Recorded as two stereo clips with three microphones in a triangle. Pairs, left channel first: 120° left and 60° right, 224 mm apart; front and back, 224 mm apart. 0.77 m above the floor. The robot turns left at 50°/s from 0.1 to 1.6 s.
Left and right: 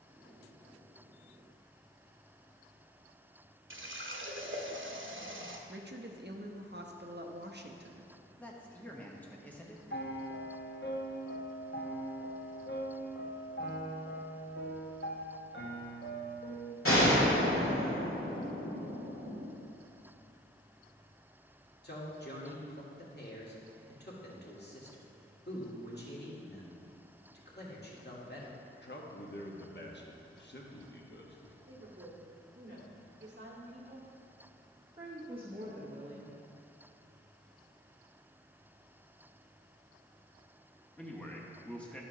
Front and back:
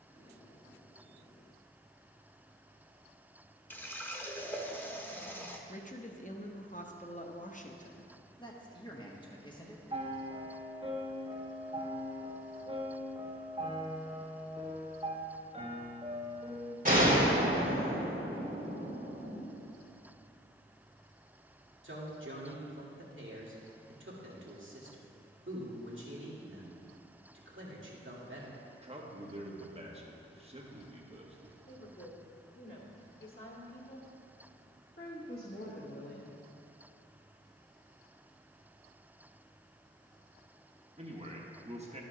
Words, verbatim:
Richard is ill in the hospital at Washington. That's your management, isn't it? So Johnny plucked the pears and took them to his sister, who, when she had eaten them, declared she felt better. Chocolate there in the basket simply because they were good, you know, asylum people. Frank was more than willing. Anyway, we'll spend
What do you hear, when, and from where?
3.7 s a running tap: 80° right, 0.7 m
5.7 s a woman speaking: 45° right, 0.7 m
8.4 s a man speaking: 45° left, 0.9 m
9.9 s a piano: 125° left, 0.8 m
16.9 s a gunshot: 130° left, 1.7 m
21.8 s a man speaking: 160° left, 1.6 m
28.8 s a man speaking: 125° left, 1.1 m
31.7 s a woman speaking: 20° right, 1.9 m
35.0 s a woman speaking: 5° right, 1.2 m
41.0 s a man speaking: 160° right, 1.0 m